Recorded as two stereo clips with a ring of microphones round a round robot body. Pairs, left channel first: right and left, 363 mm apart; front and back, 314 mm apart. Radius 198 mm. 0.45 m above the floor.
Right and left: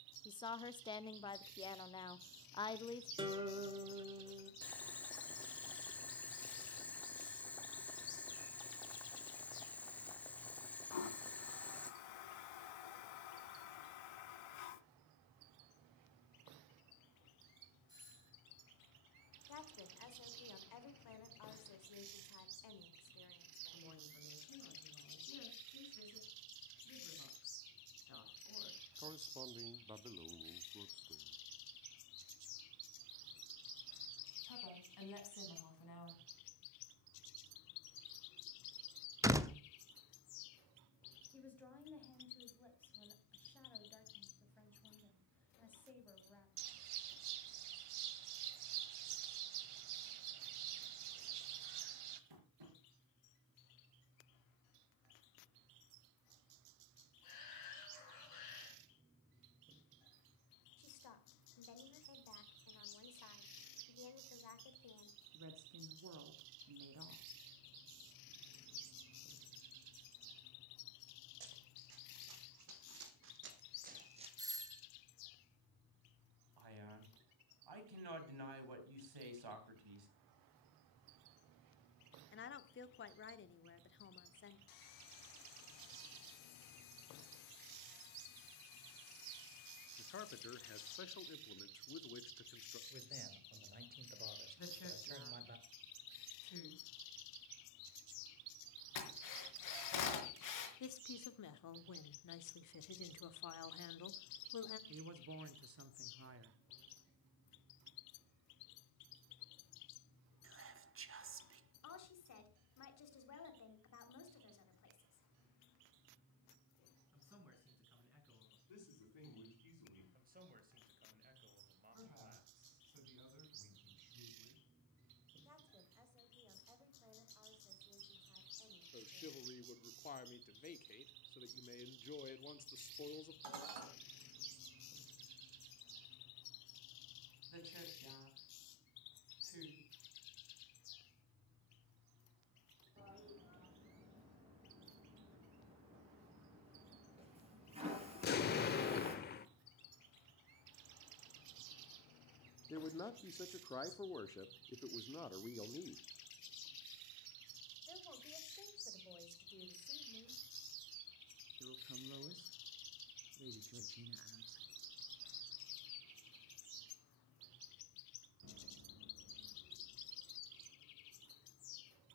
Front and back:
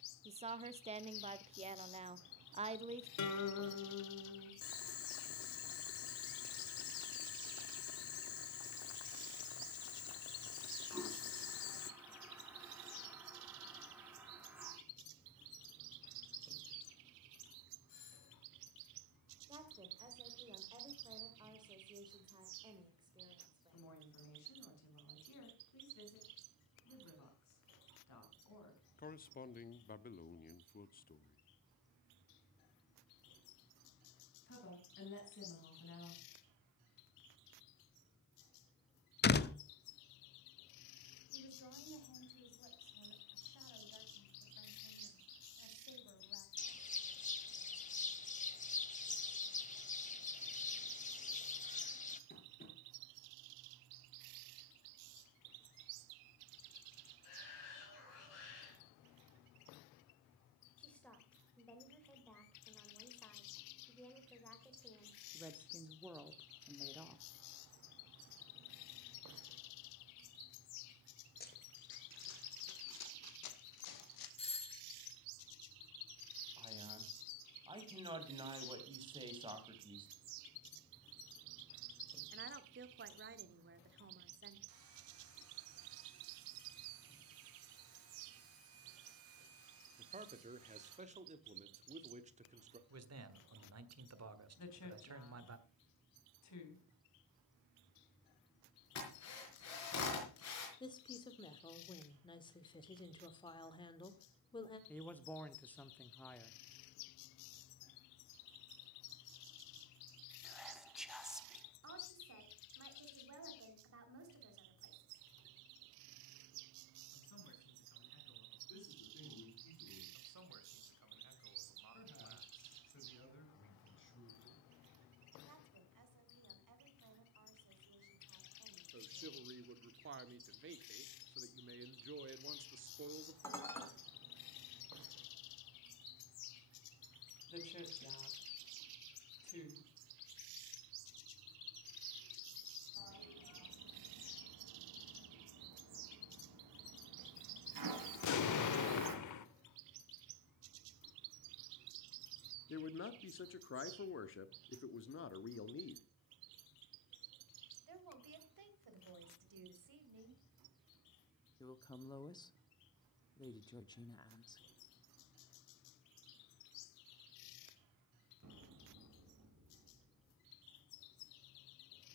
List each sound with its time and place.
0.2 s a woman speaking: 150° right, 0.7 m
3.2 s a guitar: 15° left, 1.9 m
4.6 s boiling: 5° right, 1.0 m
10.9 s a toilet flushing: 95° right, 1.1 m
17.9 s a doorbell: 10° left, 7.5 m
19.5 s a woman speaking: 105° right, 2.0 m
23.7 s a woman speaking: 40° right, 5 m
29.0 s a man speaking: 25° left, 0.7 m
34.5 s a woman speaking: 60° right, 5 m
39.2 s a door slam: 15° left, 0.8 m
41.3 s a woman speaking: 5° right, 4 m
46.6 s a bird: 70° left, 1.3 m
52.3 s tapping: 65° left, 4 m
57.2 s a shout: 55° right, 7 m
60.8 s a woman speaking: 85° right, 2.5 m
65.3 s a woman speaking: 95° left, 1.3 m
71.4 s running footsteps: 60° left, 2 m; by 74.3 s 15° left, 1.7 m
74.4 s a doorbell: 30° left, 1.2 m
76.6 s a man speaking: 105° left, 3.5 m
82.3 s a woman speaking: 140° right, 1.2 m
84.7 s sawing: 125° right, 2.5 m
90.0 s a man speaking: 125° right, 1.2 m
92.9 s a man speaking: 150° left, 1.8 m
94.6 s a woman speaking: 40° right, 3 m
99.0 s a drill: 50° right, 5 m
100.8 s a woman speaking: 70° right, 1.3 m
104.9 s a man speaking: 80° left, 1.2 m
110.4 s whispering: 90° left, 0.9 m
111.8 s a woman speaking: 135° right, 3.5 m
117.1 s a man speaking: 5° left, 8.5 m
118.7 s a man speaking: 55° right, 6.5 m
120.1 s a man speaking: 155° left, 2.5 m
121.9 s a man speaking: 50° left, 5 m
125.5 s a woman speaking: 170° left, 2.5 m
128.9 s a man speaking: 150° right, 1.1 m
133.4 s dishes clattering: 80° left, 3.5 m
137.5 s a woman speaking: 70° left, 3.5 m
143.0 s a toilet flushing: 165° left, 3 m
148.2 s an explosion: 25° right, 1.0 m
152.7 s a man speaking: 15° right, 0.9 m
157.9 s a woman speaking: 175° right, 2.5 m
161.6 s a woman speaking: 70° left, 0.9 m
168.4 s an explosion: 140° left, 6 m